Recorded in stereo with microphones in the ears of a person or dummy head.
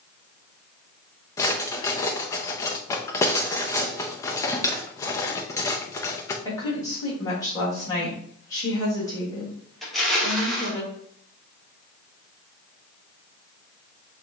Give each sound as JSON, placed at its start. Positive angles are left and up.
{"t": 1.4, "sound": "a drawer", "side_deg": 20, "distance_m": 0.5}
{"t": 6.5, "sound": "a woman speaking", "side_deg": 20, "distance_m": 2.0}
{"t": 9.8, "sound": "crushing", "side_deg": 5, "distance_m": 0.8}